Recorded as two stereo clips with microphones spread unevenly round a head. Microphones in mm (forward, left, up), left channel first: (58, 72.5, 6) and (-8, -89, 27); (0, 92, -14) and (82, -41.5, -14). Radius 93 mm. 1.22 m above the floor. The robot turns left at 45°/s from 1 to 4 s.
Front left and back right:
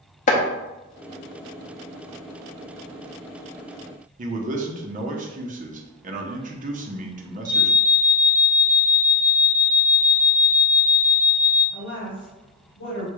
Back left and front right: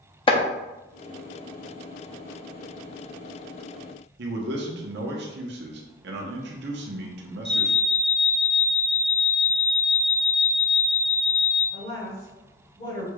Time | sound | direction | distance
0.3 | chopping | 100° left | 0.7 m
4.2 | a man speaking | 65° right | 0.9 m
7.5 | an alarm | 70° left | 1.7 m
11.7 | a woman speaking | 80° left | 2 m